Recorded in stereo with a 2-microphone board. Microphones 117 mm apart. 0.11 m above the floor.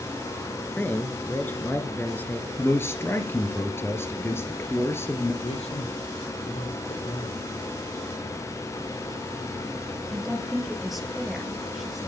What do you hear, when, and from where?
0.6 s a man speaking: 15° left (ahead or behind), 1.4 m
2.6 s a man speaking: 20° left (ahead or behind), 2.5 m
5.4 s a man speaking: 65° left (ahead or behind), 4 m
10.1 s a woman speaking: centre (ahead or behind), 3 m